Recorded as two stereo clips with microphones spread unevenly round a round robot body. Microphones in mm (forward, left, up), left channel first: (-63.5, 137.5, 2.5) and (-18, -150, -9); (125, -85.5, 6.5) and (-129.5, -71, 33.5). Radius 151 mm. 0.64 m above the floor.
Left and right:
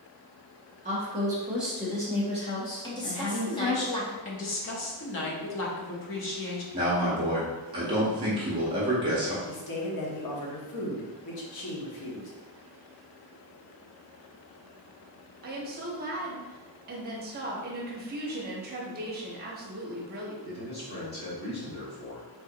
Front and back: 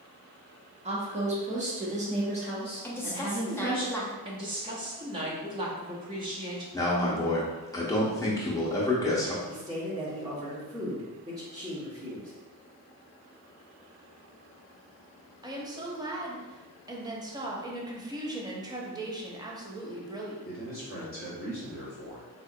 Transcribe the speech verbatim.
Off goes Puss to this neighbor's house and discuss the night with lack and discuss the night with lack of appreciation. Now, my boy, I don't think you will ever guess how. He stated that he offered her food, which she refused. I am so glad, and then stopped in a confusion and trepidation absolutely brilliant. It and his friends had reason, therefore,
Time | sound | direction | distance
0.8 | a woman speaking | 125° right | 1.1 m
2.8 | a woman speaking | 45° left | 0.5 m
4.2 | a woman speaking | 110° left | 0.7 m
6.7 | a man speaking | 40° right | 0.7 m
9.4 | a woman speaking | 100° left | 0.9 m
15.4 | a woman speaking | 110° right | 0.7 m
20.4 | a man speaking | 45° left | 1.8 m